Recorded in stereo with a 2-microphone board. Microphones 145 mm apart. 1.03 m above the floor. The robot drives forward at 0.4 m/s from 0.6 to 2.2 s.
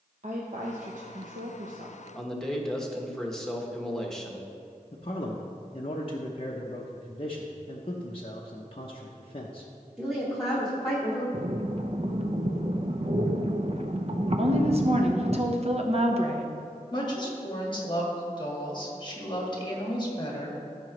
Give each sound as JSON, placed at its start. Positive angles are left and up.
{"t": 0.2, "sound": "a woman speaking", "side_deg": -55, "distance_m": 0.8}
{"t": 2.1, "sound": "a man speaking", "side_deg": 5, "distance_m": 1.1}
{"t": 4.9, "sound": "a man speaking", "side_deg": 40, "distance_m": 0.7}
{"t": 10.0, "sound": "a woman speaking", "side_deg": 0, "distance_m": 1.2}
{"t": 11.3, "sound": "breathing", "side_deg": -45, "distance_m": 0.6}
{"t": 14.4, "sound": "a woman speaking", "side_deg": -45, "distance_m": 1.0}
{"t": 16.9, "sound": "a woman speaking", "side_deg": 30, "distance_m": 1.8}